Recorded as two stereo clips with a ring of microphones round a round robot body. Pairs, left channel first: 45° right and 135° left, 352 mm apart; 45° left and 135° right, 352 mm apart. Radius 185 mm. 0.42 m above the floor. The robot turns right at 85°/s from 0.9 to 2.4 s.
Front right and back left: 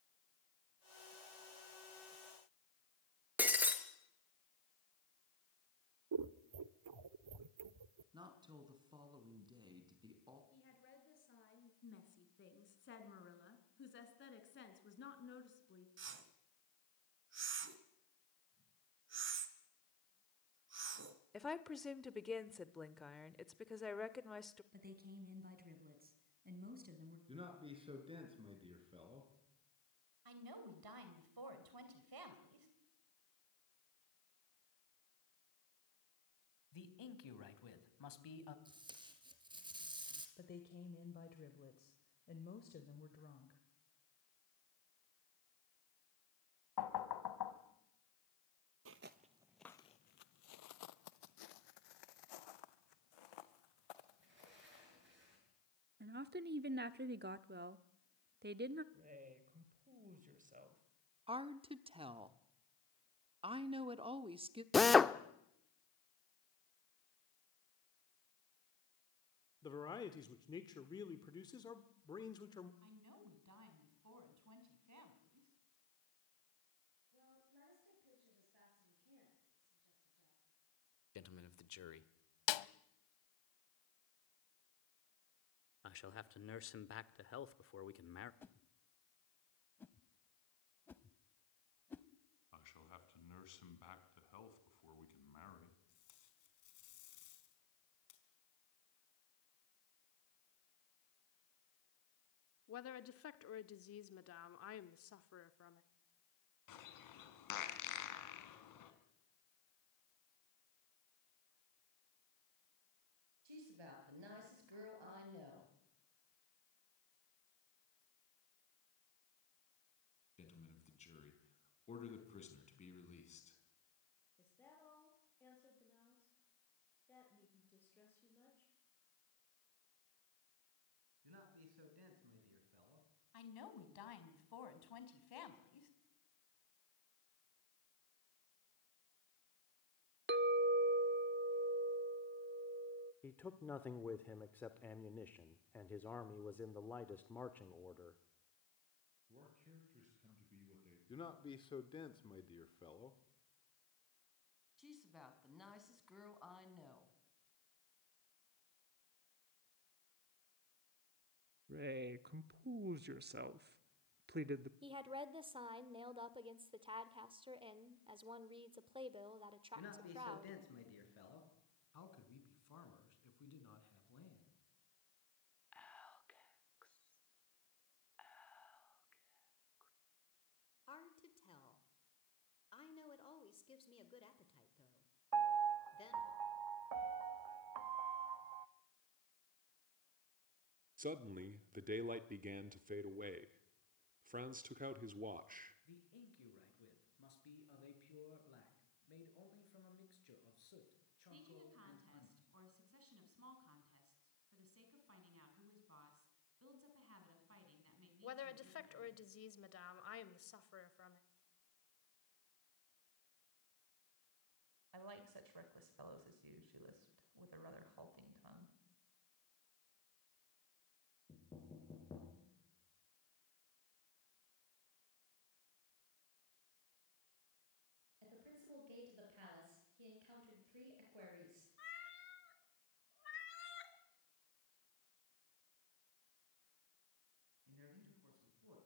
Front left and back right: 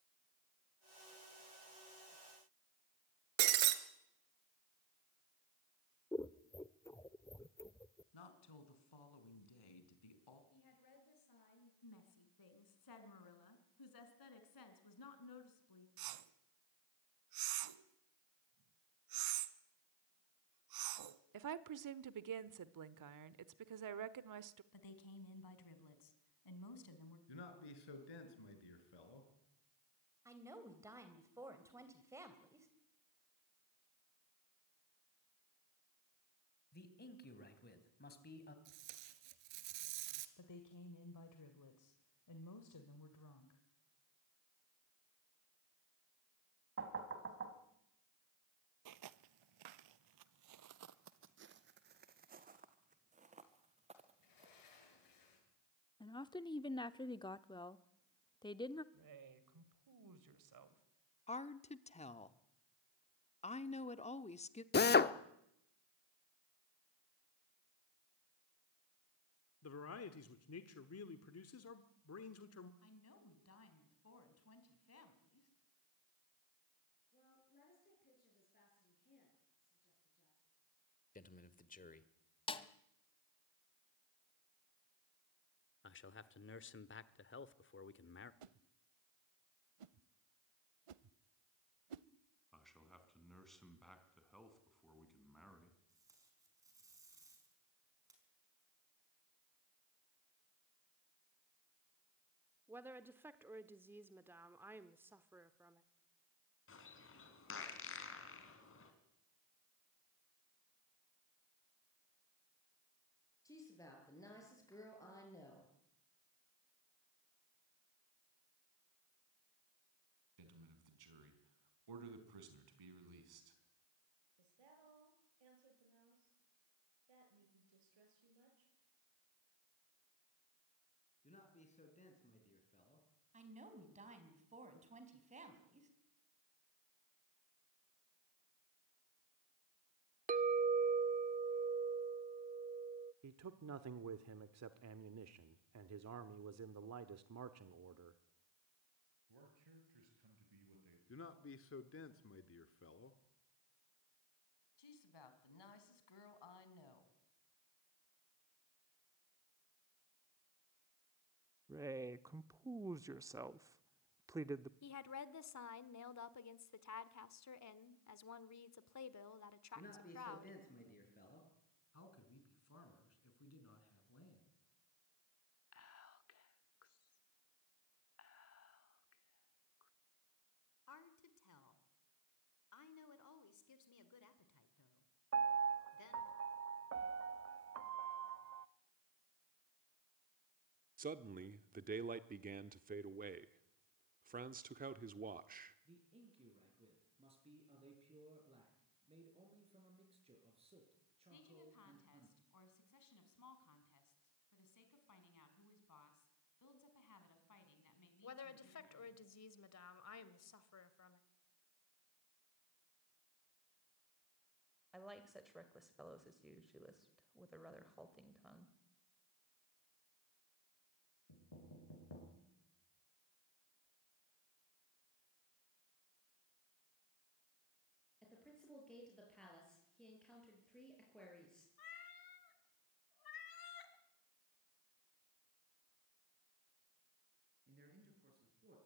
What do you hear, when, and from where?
3.4 s breaking glass: 140° right, 2 m
6.1 s scissors: 125° left, 0.8 m
8.1 s a woman speaking: 55° left, 4.5 m
10.5 s a woman speaking: 15° left, 8 m
11.8 s a woman speaking: 15° left, 4.5 m
16.0 s a whoosh: 165° right, 1.2 m
21.3 s a woman speaking: 135° right, 1.2 m
24.7 s a woman speaking: 70° left, 3.5 m
27.3 s a man speaking: 60° left, 5 m
30.2 s a woman speaking: 145° left, 3 m
36.7 s a man speaking: 20° right, 3.5 m
38.6 s tape being pulled: 145° right, 1.9 m
40.4 s a woman speaking: 15° left, 2 m
46.8 s knocking: 80° right, 3 m
48.9 s footsteps: 175° right, 0.7 m; by 54.9 s 60° right, 3 m
54.2 s a sliding door: 75° left, 8 m
56.0 s a woman speaking: 110° left, 0.9 m
58.9 s a woman speaking: 160° right, 3 m
61.3 s a woman speaking: 85° left, 1.0 m
64.7 s a drill: 45° left, 1.0 m
69.6 s a man speaking: 30° left, 1.4 m
72.8 s a woman speaking: 95° left, 4.5 m
77.1 s a woman speaking: 110° left, 9.5 m
81.2 s a man speaking: 20° right, 1.5 m
82.5 s a snare drum: 30° right, 1.1 m
85.8 s a man speaking: straight ahead, 1.2 m
88.4 s a whoosh: 130° right, 0.7 m
92.5 s a man speaking: 45° right, 4 m
95.9 s tape being pulled: 55° right, 4.5 m
102.7 s a woman speaking: 55° right, 1.1 m
106.7 s a bird: 10° right, 3.5 m
113.5 s a woman speaking: 125° left, 8.5 m
120.4 s a man speaking: 115° right, 4.5 m
124.4 s a woman speaking: 130° right, 9.5 m
131.2 s a man speaking: 115° left, 5.5 m
133.3 s a woman speaking: 65° right, 4.5 m
140.3 s a clink: 170° left, 0.6 m
143.2 s a man speaking: 130° right, 1.3 m
149.3 s a man speaking: 155° right, 7.5 m
151.1 s a man speaking: 25° left, 1.4 m
154.8 s a woman speaking: 45° left, 3.5 m
161.7 s a woman speaking: 155° left, 0.8 m
164.8 s a woman speaking: 65° left, 1.4 m
169.8 s a man speaking: 20° right, 7 m
171.9 s a man speaking: 5° right, 4.5 m
175.7 s whispering: 40° left, 1.0 m
180.9 s a woman speaking: 25° left, 2 m
185.3 s a piano: 170° left, 0.6 m
191.0 s a man speaking: straight behind, 1.0 m
195.8 s a man speaking: 60° right, 7.5 m
201.3 s a woman speaking: 85° left, 5 m
208.2 s a woman speaking: 5° left, 2 m
214.9 s a woman speaking: 135° left, 2.0 m
221.3 s knocking: 35° left, 6.5 m
228.2 s a woman speaking: 135° left, 9 m
231.8 s a cat meowing: 15° left, 2.5 m
237.7 s a man speaking: 160° left, 7.5 m